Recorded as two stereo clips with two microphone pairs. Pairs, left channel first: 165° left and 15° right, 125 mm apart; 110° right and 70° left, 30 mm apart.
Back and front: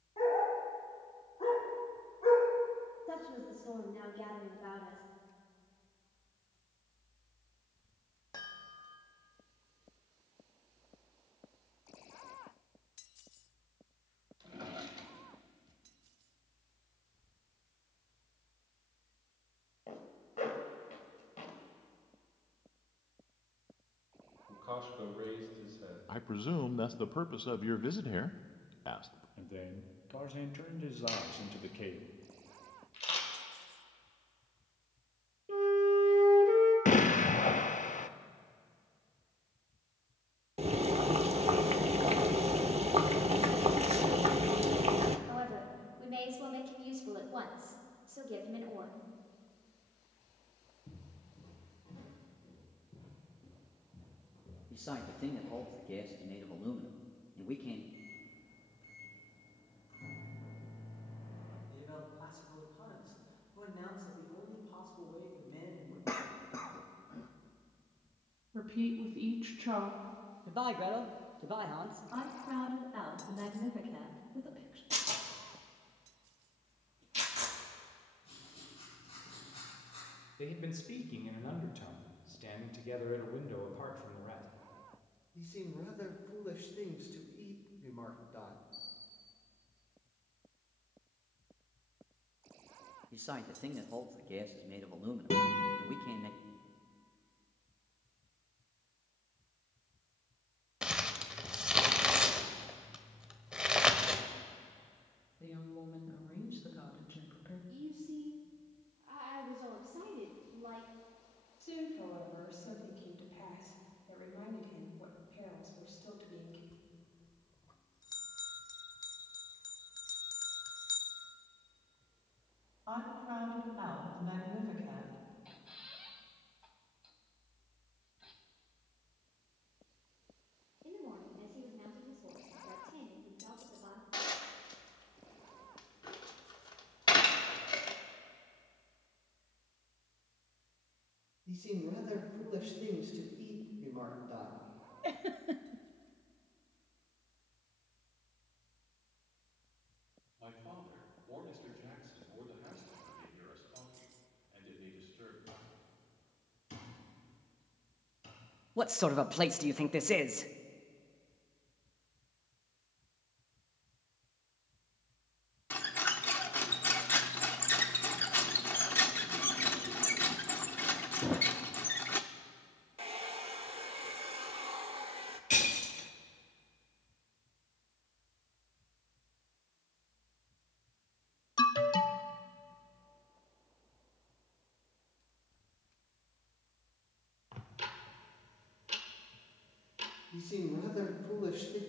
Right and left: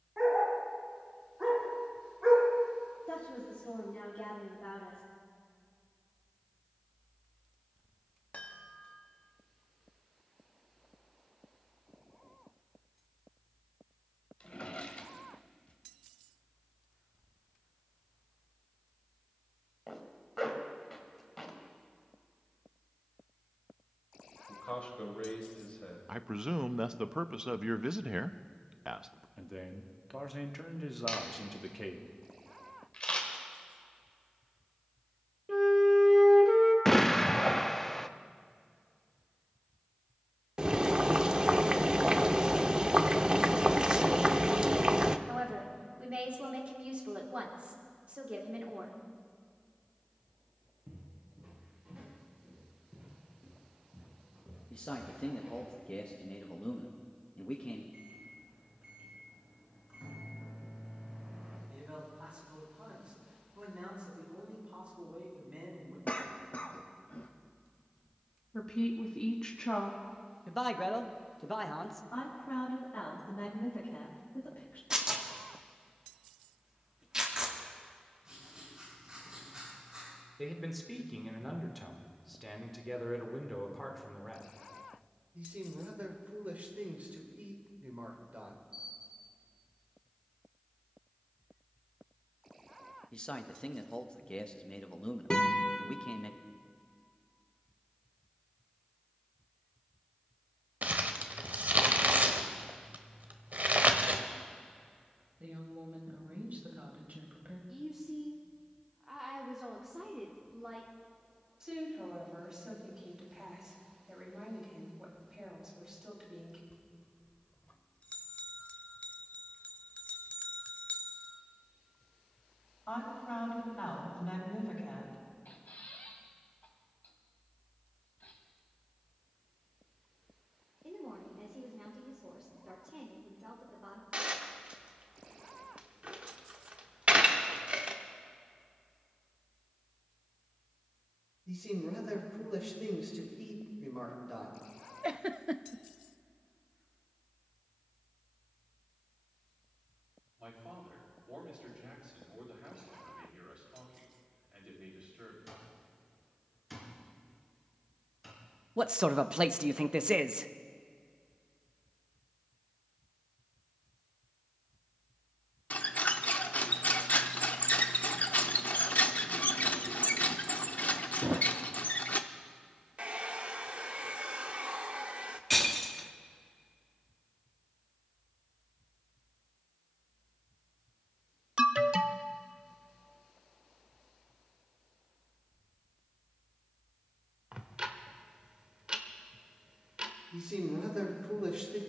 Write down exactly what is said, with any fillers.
Such was the storm now gathering about us. Lukashka raised his head. I presume that's the purpose of your visit here? Asked. And then Tarzan turned his eyes into the cave. However, we may as well make him useful at once, so give him an oar. Besides, the thing that holds the gas is made of aluminum, and we can't... They developed plastic photonics, who announced that the only possible way for men and women... Repeat with each chop. Goodbye, Gretel. Goodbye, Hans. I've crowded out the Magnificat with a picture. They had been speaking in an undertone, standing together at a window apart from the rest. These seem rather foolish things to eat, remarked Dot. Besides, the thing that holds the gas is made of aluminum, and we can't make... The young woman arranged the cottage and prepared... You see, I, I was all excited, like... Soon, however, something came to pass that reminded him what perils were still to be encountered. I've crowded out the Magnificat. In the morning, as he was mounting his horse, D'Artagnan himself at the bottom... These seem rather foolish things to eat, remarked Dot. My father, or Mister Jackson, or the housekeeper may hear us talking, and it may disturb them. What sort of a place do you think this is? These seem rather foolish things.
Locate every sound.
0.2 s a dog barking: 135° left, 4.5 m
3.1 s a woman speaking: 135° right, 2.5 m
8.3 s a chime: 140° right, 1.6 m
14.4 s a drawer: 65° right, 1.3 m
19.9 s a zipper: 165° left, 2 m
24.5 s a man speaking: 65° right, 3.5 m
26.1 s a man speaking: 130° left, 0.5 m
29.4 s a man speaking: 160° left, 1.4 m
31.1 s a camera shutter: 160° right, 2.5 m
35.5 s a flute: 5° right, 2 m
36.9 s an explosion: 170° left, 0.6 m
40.6 s boiling: 10° left, 0.7 m
45.3 s a woman speaking: 25° left, 3 m
50.9 s footsteps: 115° left, 5 m; by 55.7 s 130° left, 9.5 m
54.7 s a man speaking: 130° right, 1.3 m
57.9 s a microwave: 130° left, 6.5 m
61.7 s a man speaking: 115° left, 6.5 m
66.1 s a cough: 130° right, 1.5 m
68.5 s a woman speaking: 50° right, 1.4 m
70.5 s a man speaking: 30° right, 1.3 m
72.1 s a woman speaking: 95° right, 4 m
74.9 s tearing paper: 5° left, 1.9 m
78.2 s writing: 130° left, 8.5 m
80.4 s a man speaking: 160° left, 2 m
85.3 s a man speaking: 95° left, 2.5 m
88.7 s a camera shutter: 130° left, 5 m
93.1 s a man speaking: 80° right, 1.0 m
95.3 s a guitar: 170° right, 2 m
100.8 s crumpling: 70° left, 1.1 m
105.4 s a woman speaking: 95° left, 3.5 m
107.7 s a woman speaking: 10° right, 1.8 m
111.6 s a woman speaking: 135° left, 5.5 m
116.7 s a bell: 145° right, 0.9 m
122.9 s a woman speaking: 65° right, 7 m
125.5 s a squeak: 95° right, 2.5 m
130.8 s a woman speaking: 10° left, 3 m
134.1 s dishes clattering: 115° left, 1.3 m
141.5 s a man speaking: 25° right, 3 m
145.0 s a giggle: 10° left, 0.6 m
150.4 s a man speaking: 15° left, 5.5 m
155.5 s an alarm clock: 160° left, 4 m
158.8 s a man speaking: 70° left, 0.5 m
165.7 s a squeak: 125° right, 0.7 m
171.2 s a thud: 75° left, 0.6 m
173.0 s a hair dryer: 25° left, 0.8 m
175.5 s breaking glass: 165° left, 0.8 m
181.6 s an alarm: 120° left, 0.7 m
187.5 s ticking: 10° left, 1.2 m
190.3 s a man speaking: 130° left, 2 m